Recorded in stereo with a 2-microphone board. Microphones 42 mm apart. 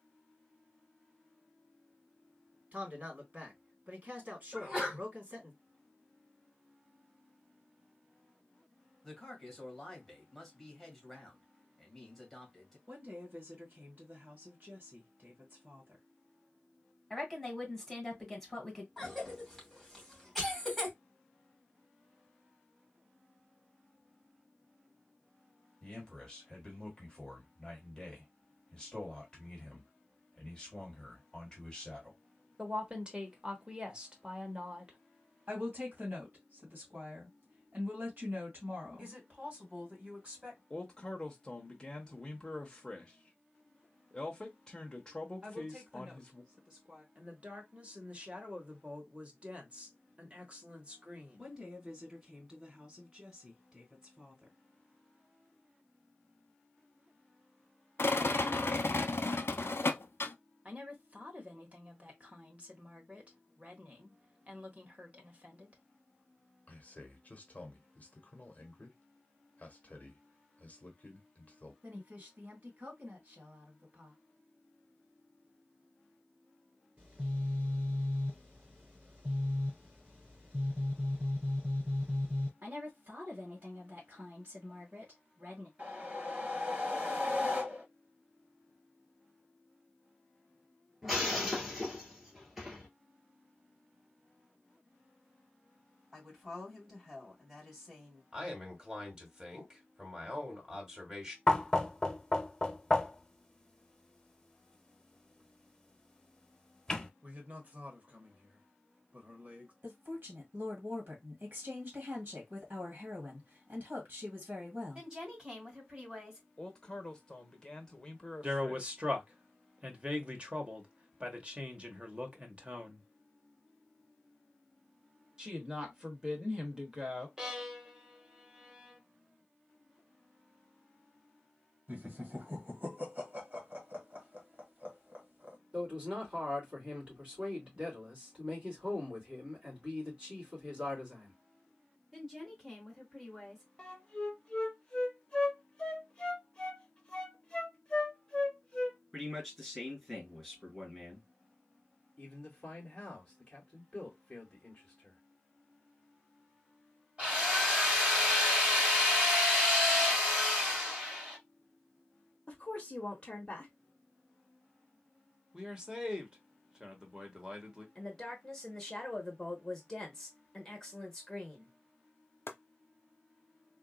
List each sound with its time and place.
2.7 s a man speaking: 40° right (ahead or behind), 2.5 m
4.5 s a sneeze: 20° right (ahead or behind), 3 m
9.0 s a man speaking: 5° left (ahead or behind), 1.9 m
12.9 s a woman speaking: 40° right (ahead or behind), 1.6 m
17.1 s a woman speaking: centre (ahead or behind), 2.0 m
19.0 s a cough: 5° right (ahead or behind), 2.5 m
25.8 s a man speaking: 20° left (ahead or behind), 1.5 m
32.6 s a woman speaking: 25° right (ahead or behind), 1.0 m
35.5 s a woman speaking: 40° right (ahead or behind), 2 m
39.0 s a woman speaking: 30° right (ahead or behind), 2.5 m
40.7 s a man speaking: 15° left (ahead or behind), 0.8 m
45.4 s a woman speaking: 20° right (ahead or behind), 0.9 m
47.1 s a woman speaking: 30° right (ahead or behind), 1.0 m
51.4 s a woman speaking: 15° right (ahead or behind), 1.2 m
58.0 s a rattle: 80° left, 0.5 m
60.6 s a woman speaking: 35° right (ahead or behind), 1.2 m
66.7 s a man speaking: 35° left (ahead or behind), 1.2 m
71.8 s a woman speaking: 45° right (ahead or behind), 1.8 m
77.0 s a phone buzzing: 30° right (ahead or behind), 2.5 m
82.6 s a woman speaking: 40° right (ahead or behind), 1.5 m
85.8 s a whoosh: 40° right (ahead or behind), 3 m
91.0 s breaking glass: 10° right (ahead or behind), 1.4 m
96.1 s a woman speaking: 10° right (ahead or behind), 2.5 m
98.3 s a man speaking: 20° right (ahead or behind), 1.5 m
101.5 s knocking: 15° left (ahead or behind), 0.7 m
107.2 s a man speaking: 35° right (ahead or behind), 1.1 m
109.8 s a woman speaking: 50° right (ahead or behind), 1.5 m
115.0 s a woman speaking: 15° right (ahead or behind), 3 m
116.6 s a man speaking: 20° left (ahead or behind), 0.9 m
118.4 s a man speaking: 30° right (ahead or behind), 1.0 m
125.4 s a woman speaking: 20° right (ahead or behind), 1.3 m
127.4 s a violin: 20° right (ahead or behind), 0.8 m
131.9 s laughter: 45° right (ahead or behind), 1.6 m
135.7 s a man speaking: 25° right (ahead or behind), 2.5 m
142.1 s a woman speaking: 10° right (ahead or behind), 1.5 m
143.8 s a flute: 20° left (ahead or behind), 0.7 m
149.1 s a man speaking: centre (ahead or behind), 2.5 m
152.2 s a man speaking: 20° left (ahead or behind), 1.2 m
157.2 s a drill: 30° right (ahead or behind), 3 m
162.5 s a woman speaking: 25° left (ahead or behind), 1.0 m
165.5 s a man speaking: 20° right (ahead or behind), 1.0 m
167.9 s a woman speaking: 15° left (ahead or behind), 1.0 m
172.5 s chopping: 65° left (ahead or behind), 0.7 m